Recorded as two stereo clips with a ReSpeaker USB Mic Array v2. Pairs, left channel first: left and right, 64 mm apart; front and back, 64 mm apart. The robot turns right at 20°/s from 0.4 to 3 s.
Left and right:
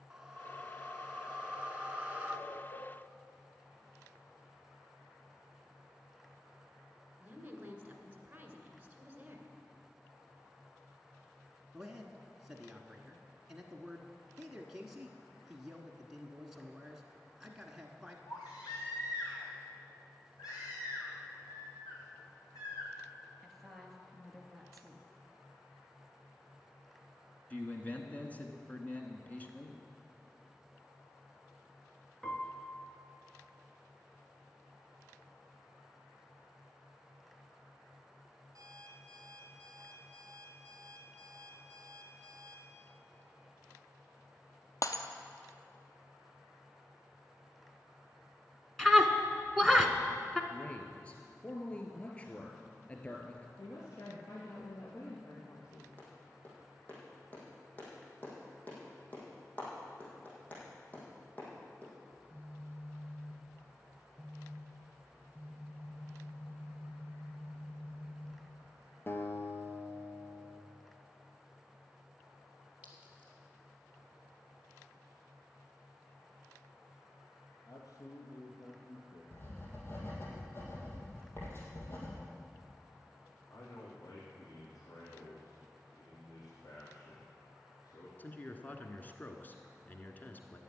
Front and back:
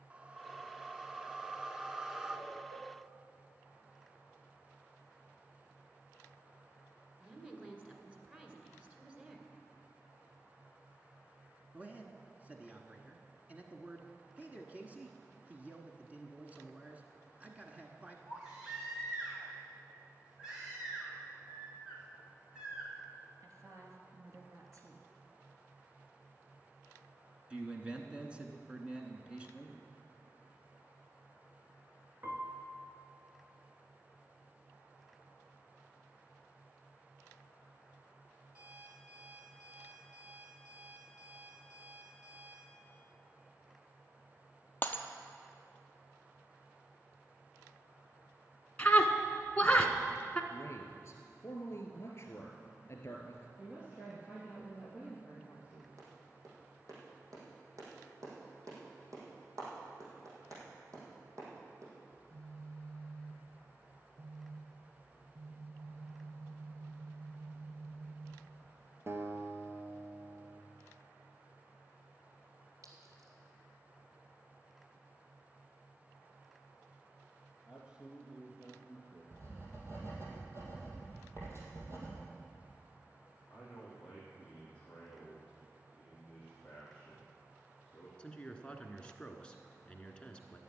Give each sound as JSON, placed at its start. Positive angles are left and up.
{"t": 0.1, "sound": "a whoosh", "azimuth_deg": -155, "distance_m": 0.9}
{"t": 2.7, "sound": "a cowbell", "azimuth_deg": 150, "distance_m": 3.0}
{"t": 7.2, "sound": "a woman speaking", "azimuth_deg": -130, "distance_m": 1.8}
{"t": 11.7, "sound": "a man speaking", "azimuth_deg": -165, "distance_m": 1.1}
{"t": 18.3, "sound": "a baby crying", "azimuth_deg": 100, "distance_m": 5.5}
{"t": 23.4, "sound": "a woman speaking", "azimuth_deg": 180, "distance_m": 2.0}
{"t": 27.5, "sound": "a man speaking", "azimuth_deg": 125, "distance_m": 1.4}
{"t": 32.2, "sound": "a piano", "azimuth_deg": 165, "distance_m": 1.7}
{"t": 38.5, "sound": "an alarm clock", "azimuth_deg": -115, "distance_m": 2.5}
{"t": 44.8, "sound": "breaking glass", "azimuth_deg": 60, "distance_m": 1.0}
{"t": 48.8, "sound": "a scream", "azimuth_deg": 20, "distance_m": 1.1}
{"t": 50.5, "sound": "a man speaking", "azimuth_deg": 30, "distance_m": 2.5}
{"t": 53.6, "sound": "a woman speaking", "azimuth_deg": 115, "distance_m": 2.5}
{"t": 56.0, "sound": "a clap", "azimuth_deg": 150, "distance_m": 4.5}
{"t": 62.1, "sound": "a phone buzzing", "azimuth_deg": -140, "distance_m": 1.5}
{"t": 69.1, "sound": "a guitar", "azimuth_deg": 140, "distance_m": 1.1}
{"t": 72.8, "sound": "a clink", "azimuth_deg": -155, "distance_m": 2.0}
{"t": 77.7, "sound": "a man speaking", "azimuth_deg": 105, "distance_m": 2.5}
{"t": 79.3, "sound": "writing", "azimuth_deg": 140, "distance_m": 3.5}
{"t": 83.5, "sound": "a man speaking", "azimuth_deg": 85, "distance_m": 3.5}
{"t": 88.2, "sound": "a man speaking", "azimuth_deg": 60, "distance_m": 1.2}